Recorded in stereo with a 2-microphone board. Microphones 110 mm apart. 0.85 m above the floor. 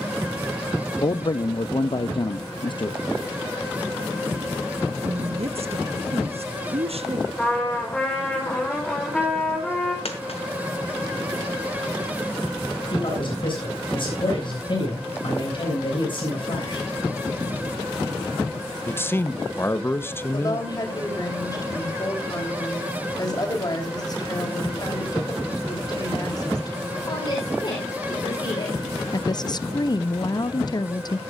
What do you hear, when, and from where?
1.0 s a man speaking: 45° left (ahead or behind), 0.5 m
5.0 s a woman speaking: 65° right (ahead or behind), 0.7 m
7.4 s a trumpet: 10° left (ahead or behind), 4 m
10.1 s a dropped coin: 65° left (ahead or behind), 2.0 m
12.9 s a man speaking: 50° left (ahead or behind), 7.5 m
18.9 s a man speaking: 20° left (ahead or behind), 0.9 m
20.3 s a woman speaking: 35° left (ahead or behind), 3.5 m
26.9 s a woman speaking: 45° left (ahead or behind), 4 m
29.1 s a woman speaking: 40° left (ahead or behind), 0.6 m